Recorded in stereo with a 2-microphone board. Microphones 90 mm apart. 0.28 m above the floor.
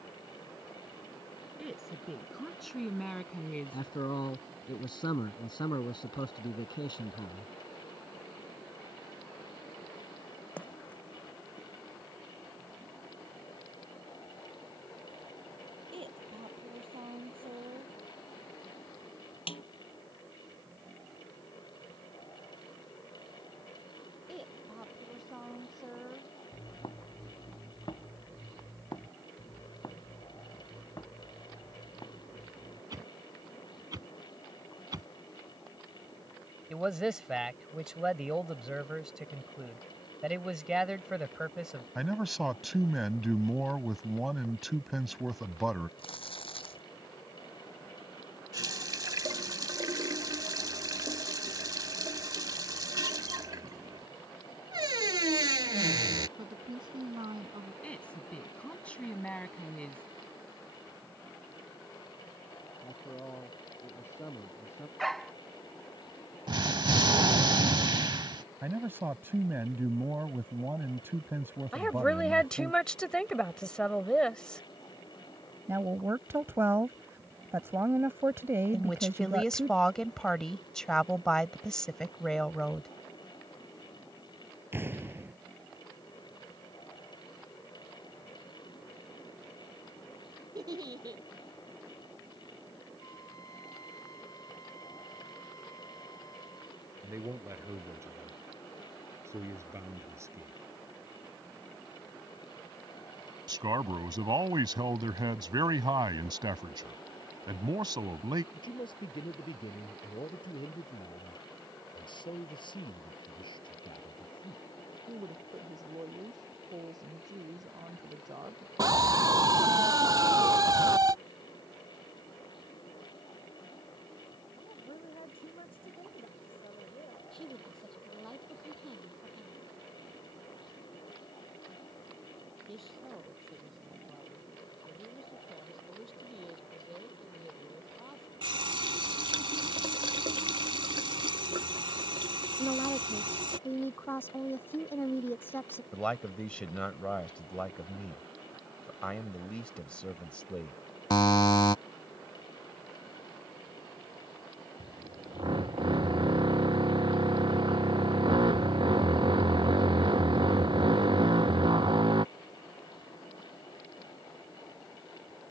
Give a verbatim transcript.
It's a big country, America is. After all, it was summer, and summer was supposed to be vacation time. It's popular song, sir. It's popular song, sir. It was this fact which led the old observers to conclude that it was gathered for the purpose of... I never saw two men do more with one and two pence worth of butter. For the peaceful line of it's a big country, America is. After all, it was summer. I never saw two men do more with one and two pence worth of butter. I have really had too much to think about to settle this. Now we'll work till twelve. That's long enough for today. In which Phileas Fogg and party travel by the Pacific Railroad. They won't let her go to them. So he is bound to escape. Scarboroughs have always held their heads very high in Staffordshire, and more so of late. But you must begin at the beginning in order to end at the end, and sow the seed that you wish to gather the fruit. He would have put his lawyers, Poles, and Jews onto the job. She would be such a delightful companion for Henry. Just so, said Mister Micawber. And you, Mister Travis, I wish to be as prosaic and literal as possible. In the latter case, we need cross only a few intermediate steps. The like of thee should not rise to the like of me, for I am the least of servant slave.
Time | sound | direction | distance
1.6 | a woman speaking | 5° right (ahead or behind) | ?
3.7 | a man speaking | 60° left (ahead or behind) | ?
10.6 | a splash | 15° left (ahead or behind) | ?
15.9 | a woman speaking | 75° right (ahead or behind) | ?
19.5 | a snare drum | 85° left | ?
24.3 | a woman speaking | centre (ahead or behind) | ?
26.5 | footsteps | 70° left (ahead or behind) | ?
32.9 | a whoosh | 45° right (ahead or behind) | ?
36.7 | a man speaking | 5° right (ahead or behind) | ?
42.0 | a man speaking | centre (ahead or behind) | ?
46.0 | crumpling | 80° left | ?
48.5 | a running tap | 45° right (ahead or behind) | ?
54.7 | a squeak | 50° right (ahead or behind) | ?
56.4 | a woman speaking | 60° right (ahead or behind) | ?
57.8 | a woman speaking | 15° left (ahead or behind) | ?
62.8 | a man speaking | 25° left (ahead or behind) | ?
65.0 | a dog barking | centre (ahead or behind) | ?
66.5 | an explosion | 55° right (ahead or behind) | ?
68.6 | a man speaking | 25° right (ahead or behind) | ?
71.7 | a woman speaking | 10° left (ahead or behind) | ?
75.7 | a woman speaking | 25° right (ahead or behind) | ?
78.7 | a woman speaking | 5° left (ahead or behind) | ?
84.7 | an explosion | 25° right (ahead or behind) | ?
90.5 | a giggle | 50° right (ahead or behind) | ?
93.0 | a flute | 45° left (ahead or behind) | ?
97.0 | a man speaking | 30° right (ahead or behind) | ?
103.5 | a man speaking | 55° right (ahead or behind) | ?
108.5 | a man speaking | 60° left (ahead or behind) | ?
115.1 | a woman speaking | 50° right (ahead or behind) | ?
118.8 | a scream | 45° right (ahead or behind) | ?
124.6 | a woman speaking | 75° left (ahead or behind) | ?
127.3 | a woman speaking | 5° left (ahead or behind) | ?
132.7 | a woman speaking | centre (ahead or behind) | ?
138.4 | a running tap | 65° right (ahead or behind) | ?
142.6 | a woman speaking | 20° left (ahead or behind) | ?
145.9 | a man speaking | 15° left (ahead or behind) | ?
151.1 | a buzzer | 50° left (ahead or behind) | ?
154.8 | a drill | 65° right (ahead or behind) | ?